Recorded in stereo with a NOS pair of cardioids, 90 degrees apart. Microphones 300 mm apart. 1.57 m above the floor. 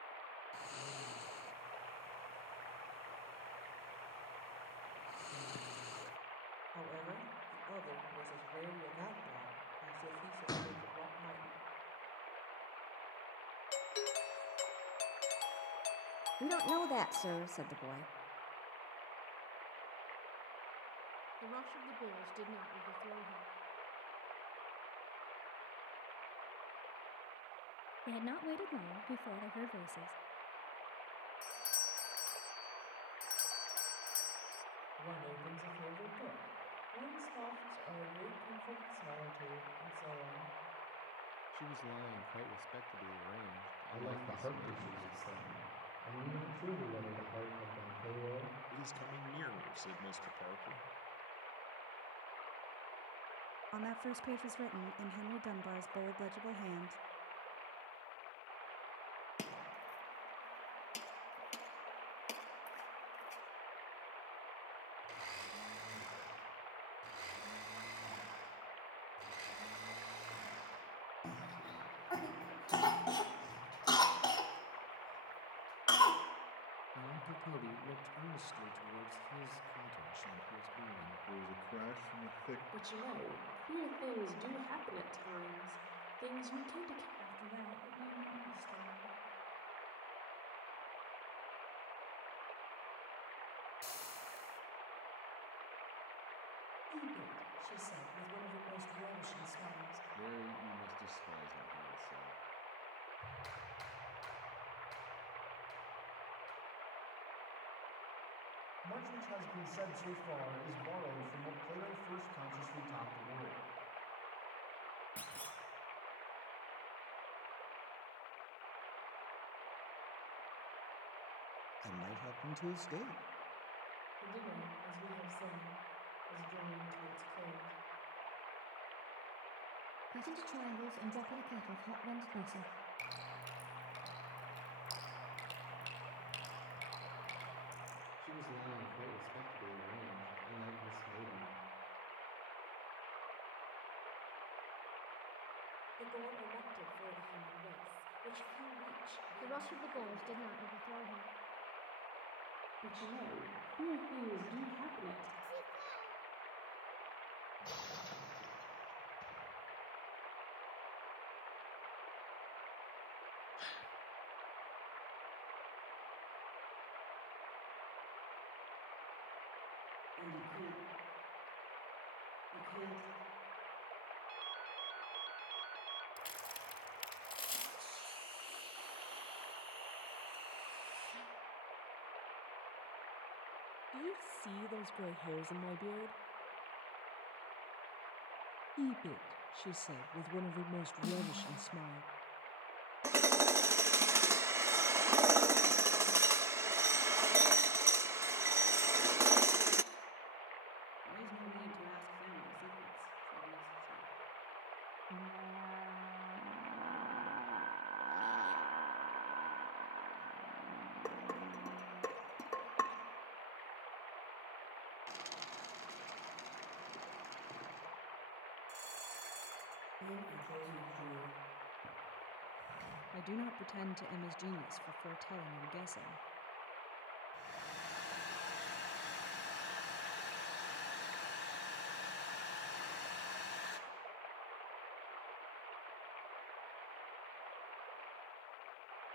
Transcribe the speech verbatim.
However, the other was as wary of outlaw as if he suspected what might. "We don't know that, sir," said the boy. The rush of the bulls did not overthrow him. They had not waited long before they heard voices. One opens a favorite book, one scoffs at a great comfort solitude, and so on. She was lying quite respectably arranged. I like the heart disease thing. I knew not truly whether the heart had been pale. "It is coming nearer," said Mister Parker. On that first page was written, in Henry Dunbar's bold, legible hand, Toby looked earnestly towards his cottage and towards Beanie. There was a crash from the thick... But you know, queer things do happen at times. Things you tend to get after that. It may not be started. "Eat it," she said, with one of her most ravishing smiles. "There you must despise me," he would say. Much which has been said so far is borrowed from what Plato first consciously taught the world. I might help him to escape. The dinner, as we have said, was drawing to its close. Cut into triangles and drop in a kettle of hot rendered butter. She was lying quite respectably arranged, unlike Miss Hayden. The goal elected for the human race, which few reach. The rush of the bulls did not overthrow him. But you know, queer things do happen at times. And you can't, you can't. Do you see those gray hairs in my beard? "Keep it," she said, with one of her most ravishing smiles. I do not pretend to Emma's genius for foretelling and guessing.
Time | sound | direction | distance
0.5 | snoring | 60° left | 1.0 m
6.7 | a woman speaking | 10° right | 5 m
10.5 | a gunshot | 15° left | 1.0 m
13.7 | a doorbell | 50° left | 0.5 m
16.4 | a woman speaking | 10° left | 1.3 m
21.4 | a woman speaking | 50° right | 2.0 m
28.1 | a woman speaking | 35° left | 0.6 m
31.4 | a doorbell | 45° left | 0.9 m
35.0 | a woman speaking | 10° right | 8 m
41.5 | a man speaking | 50° left | 1.0 m
43.9 | a man speaking | 5° right | 7.5 m
48.7 | a man speaking | 40° left | 1.7 m
53.7 | a woman speaking | 55° right | 0.7 m
59.4 | chopping | 25° left | 2.5 m
65.0 | a blender | 50° right | 6.5 m
71.2 | a cough | 15° left | 3.5 m
77.0 | a man speaking | 60° left | 2 m
81.3 | a man speaking | 35° left | 2 m
82.7 | a woman speaking | 15° right | 4 m
87.2 | a woman speaking | 30° right | 7.5 m
93.8 | frying | 30° left | 5 m
96.9 | a woman speaking | 10° right | 8.5 m
100.2 | a man speaking | 35° right | 2.0 m
103.2 | a clap | straight ahead | 5.5 m
108.8 | a man speaking | 10° right | 9.5 m
115.2 | a clunk | 5° left | 3 m
121.8 | a man speaking | 10° left | 1.6 m
124.2 | a woman speaking | 40° right | 6.5 m
130.1 | a woman speaking | 35° right | 1.6 m
133.0 | dripping | 40° right | 6.5 m
138.2 | a man speaking | 30° right | 4.5 m
146.0 | a woman speaking | 15° right | 5 m
149.4 | a woman speaking | 5° left | 1.7 m
152.8 | a woman speaking | 20° right | 3.5 m
155.4 | a child speaking | 40° right | 3.5 m
157.6 | breaking glass | 15° left | 5 m
163.6 | a gasp | 45° left | 1.0 m
170.2 | a woman speaking | 60° right | 5.5 m
174.3 | a ringtone | 65° right | 1.3 m
176.2 | a crack | 15° left | 6 m
177.8 | a hiss | 20° right | 3.5 m
183.9 | a woman speaking | 20° left | 0.8 m
188.8 | a woman speaking | 20° left | 0.5 m
191.0 | a snare drum | 65° left | 1.8 m
193.0 | hammering | 10° right | 0.7 m
201.1 | a woman speaking | 55° left | 3.5 m
205.1 | frying | 25° right | 1.9 m
211.1 | dishes clattering | 10° left | 3.5 m
215.1 | frying | 10° right | 3.5 m
218.7 | a bell | 35° right | 3.5 m
220.0 | a drawer | 40° right | 5.5 m
223.1 | a woman speaking | 30° left | 0.8 m
227.3 | a hair dryer | 40° left | 3.5 m